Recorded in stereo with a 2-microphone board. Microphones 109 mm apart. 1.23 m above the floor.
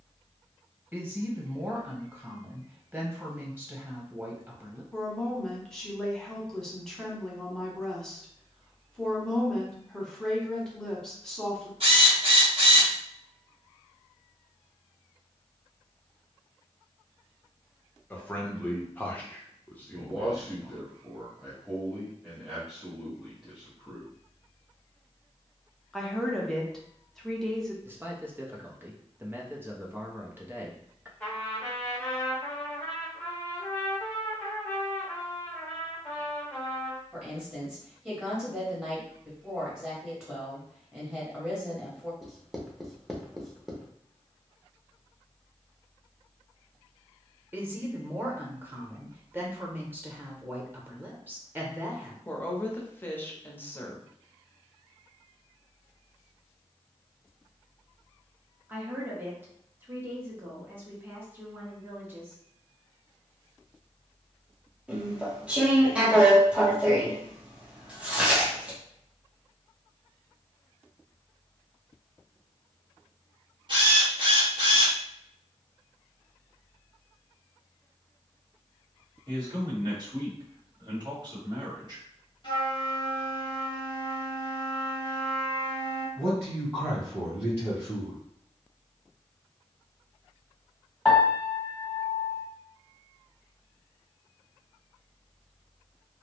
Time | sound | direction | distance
0.9 | a woman speaking | 15° right (ahead or behind) | 0.9 m
4.9 | a woman speaking | 5° left (ahead or behind) | 0.8 m
11.8 | a drill | 50° right (ahead or behind) | 1.4 m
18.1 | a man speaking | 15° left (ahead or behind) | 0.7 m
19.9 | a man speaking | 5° right (ahead or behind) | 0.8 m
25.9 | a woman speaking | 5° left (ahead or behind) | 0.7 m
27.9 | a man speaking | 20° right (ahead or behind) | 0.5 m
31.2 | a trumpet | 15° left (ahead or behind) | 1.1 m
37.1 | a woman speaking | 5° right (ahead or behind) | 1.3 m
42.2 | writing | centre (ahead or behind) | 0.5 m
47.5 | a woman speaking | 20° right (ahead or behind) | 0.7 m
52.2 | a woman speaking | 15° left (ahead or behind) | 0.6 m
58.7 | a woman speaking | 20° right (ahead or behind) | 1.1 m
64.9 | chewing | 10° right (ahead or behind) | 0.8 m
73.7 | a drill | 45° right (ahead or behind) | 1.1 m
79.3 | a man speaking | 40° right (ahead or behind) | 1.4 m
82.4 | a flute | 40° left (ahead or behind) | 0.9 m
86.2 | a man speaking | 15° right (ahead or behind) | 1.5 m
91.0 | a piano | 10° left (ahead or behind) | 1.3 m